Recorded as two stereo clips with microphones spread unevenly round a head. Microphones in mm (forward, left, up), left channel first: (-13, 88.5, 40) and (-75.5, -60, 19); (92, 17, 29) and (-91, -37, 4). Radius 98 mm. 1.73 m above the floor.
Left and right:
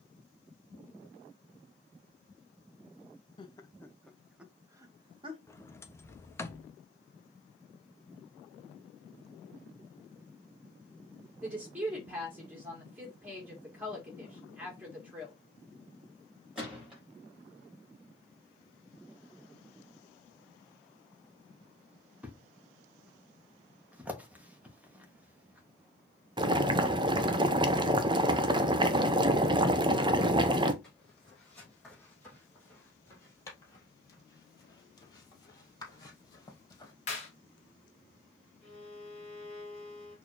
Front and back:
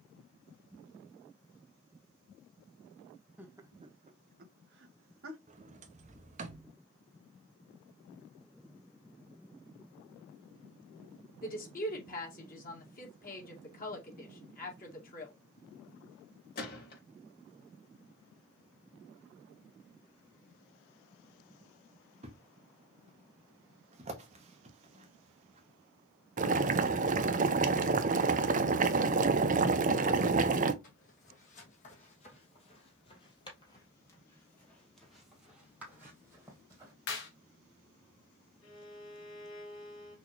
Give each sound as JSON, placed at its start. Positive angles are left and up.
{"t": 3.4, "sound": "laughter", "azimuth_deg": 110, "distance_m": 0.8}
{"t": 5.5, "sound": "a sliding door", "azimuth_deg": 140, "distance_m": 0.8}
{"t": 11.4, "sound": "a woman speaking", "azimuth_deg": -30, "distance_m": 2.0}
{"t": 16.6, "sound": "a gunshot", "azimuth_deg": -25, "distance_m": 3.0}
{"t": 22.2, "sound": "a thud", "azimuth_deg": 160, "distance_m": 1.1}
{"t": 26.4, "sound": "boiling", "azimuth_deg": -160, "distance_m": 0.6}
{"t": 30.8, "sound": "footsteps", "azimuth_deg": -15, "distance_m": 3.0}
{"t": 37.1, "sound": "a clap", "azimuth_deg": 15, "distance_m": 1.5}
{"t": 38.6, "sound": "a violin", "azimuth_deg": 10, "distance_m": 3.5}